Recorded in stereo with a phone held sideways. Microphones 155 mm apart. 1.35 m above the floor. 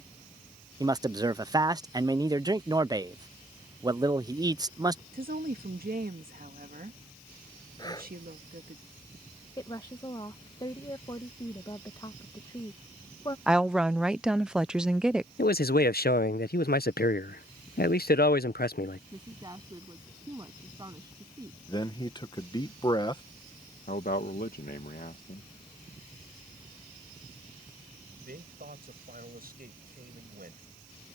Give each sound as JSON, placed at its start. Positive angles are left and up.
{"t": 0.8, "sound": "a man speaking", "side_deg": -25}
{"t": 5.1, "sound": "a woman speaking", "side_deg": -70}
{"t": 7.8, "sound": "breathing", "side_deg": 25}
{"t": 9.6, "sound": "a woman speaking", "side_deg": 25}
{"t": 13.5, "sound": "a woman speaking", "side_deg": -5}
{"t": 15.4, "sound": "a man speaking", "side_deg": 80}
{"t": 19.1, "sound": "a woman speaking", "side_deg": -25}
{"t": 21.7, "sound": "a man speaking", "side_deg": 30}
{"t": 23.9, "sound": "a man speaking", "side_deg": 70}
{"t": 28.2, "sound": "a man speaking", "side_deg": -75}